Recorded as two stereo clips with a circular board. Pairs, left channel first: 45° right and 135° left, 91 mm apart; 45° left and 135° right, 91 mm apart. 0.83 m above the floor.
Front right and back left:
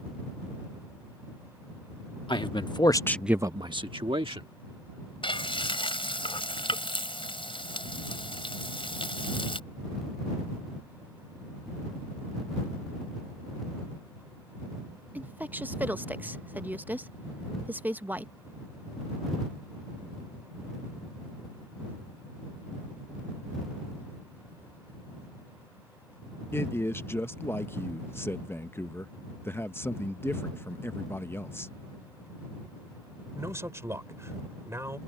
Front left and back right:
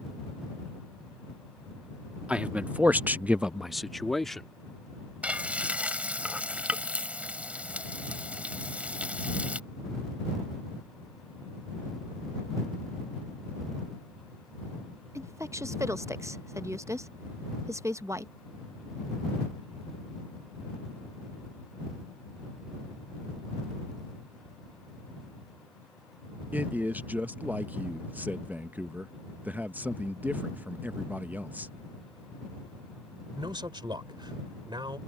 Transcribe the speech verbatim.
I have been forced to give up my situation. Infectious fiddlesticks, said Eustace, his face white. It is just like you, said Vancouver, to have something different from everybody else. No such luck. Now,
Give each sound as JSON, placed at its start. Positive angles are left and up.
{"t": 2.3, "sound": "a man speaking", "azimuth_deg": -60}
{"t": 5.2, "sound": "frying", "azimuth_deg": -60}
{"t": 15.2, "sound": "a woman speaking", "azimuth_deg": -165}
{"t": 26.5, "sound": "a man speaking", "azimuth_deg": -80}
{"t": 33.4, "sound": "a man speaking", "azimuth_deg": -165}